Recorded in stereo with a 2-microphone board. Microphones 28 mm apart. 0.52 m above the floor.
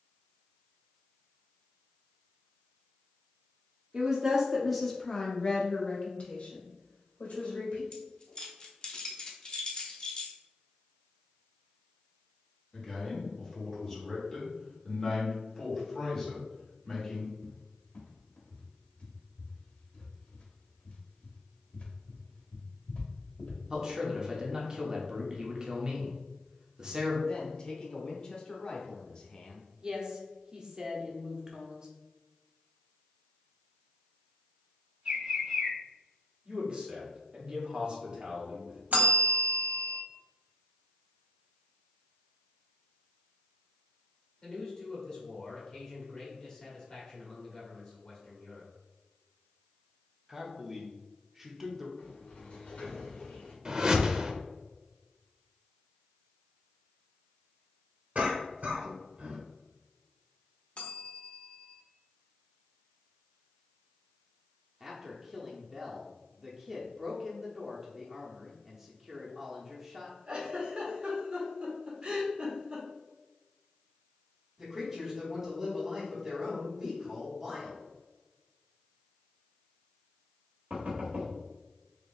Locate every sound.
3.9 s a woman speaking: 35° right (ahead or behind), 0.7 m; by 7.8 s 65° left (ahead or behind), 2.0 m
7.9 s keys jangling: 35° left (ahead or behind), 0.8 m
12.7 s a man speaking: 20° left (ahead or behind), 1.8 m
17.4 s a cupboard door: 60° left (ahead or behind), 0.7 m
23.7 s a man speaking: 25° right (ahead or behind), 0.9 m
27.3 s a man speaking: 30° left (ahead or behind), 1.0 m
29.8 s a woman speaking: 30° right (ahead or behind), 0.9 m
35.0 s a bird: 40° right (ahead or behind), 1.9 m
36.5 s a man speaking: 35° right (ahead or behind), 1.7 m
38.9 s a bell: 85° right, 0.9 m
44.4 s a man speaking: 25° left (ahead or behind), 1.4 m
50.3 s a man speaking: 10° right (ahead or behind), 0.8 m
52.0 s a sliding door: 60° left (ahead or behind), 1.6 m
53.6 s a whoosh: 30° right (ahead or behind), 0.6 m
58.1 s a cough: 65° right (ahead or behind), 1.7 m
60.8 s a bell: 45° left (ahead or behind), 0.7 m
64.8 s a man speaking: 10° right (ahead or behind), 0.7 m
70.3 s a giggle: 40° right (ahead or behind), 1.4 m
74.6 s a man speaking: 20° right (ahead or behind), 1.9 m
80.7 s knocking: 65° right (ahead or behind), 1.2 m